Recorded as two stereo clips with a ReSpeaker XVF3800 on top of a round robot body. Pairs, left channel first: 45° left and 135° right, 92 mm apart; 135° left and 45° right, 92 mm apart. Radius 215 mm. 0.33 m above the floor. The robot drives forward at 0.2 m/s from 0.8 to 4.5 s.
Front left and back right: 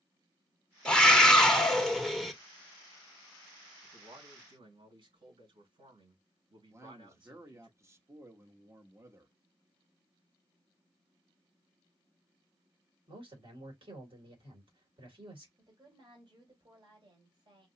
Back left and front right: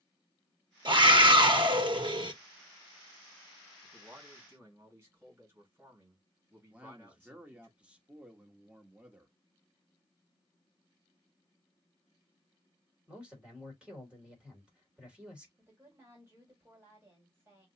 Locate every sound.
0.8 s a scream: 40° right, 1.7 m; by 2.3 s 45° right, 1.5 m
3.8 s a man speaking: 110° right, 4.5 m
6.7 s a man speaking: 115° right, 1.4 m
13.1 s a man speaking: 125° right, 3 m
15.6 s a woman speaking: 110° right, 3 m